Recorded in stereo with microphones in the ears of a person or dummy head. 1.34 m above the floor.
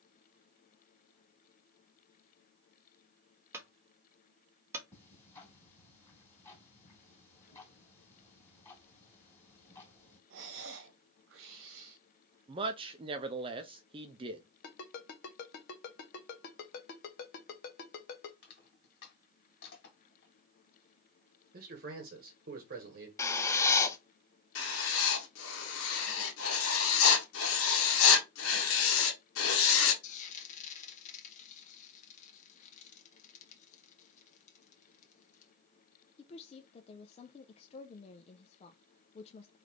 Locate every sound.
3.5 s a clunk: 20° right (ahead or behind), 1.2 m
4.9 s ticking: 15° left (ahead or behind), 2.5 m
10.3 s breathing: 75° right (ahead or behind), 0.9 m
12.5 s a man speaking: 30° right (ahead or behind), 0.5 m
14.6 s a ringtone: 60° left (ahead or behind), 0.8 m
18.4 s crushing: 65° left (ahead or behind), 2 m
21.5 s a man speaking: 60° right (ahead or behind), 1.1 m
23.2 s writing: 15° left (ahead or behind), 0.7 m
24.6 s writing: 80° left, 1.6 m
30.0 s frying: 40° left (ahead or behind), 1.2 m
36.2 s a woman speaking: 35° left (ahead or behind), 0.5 m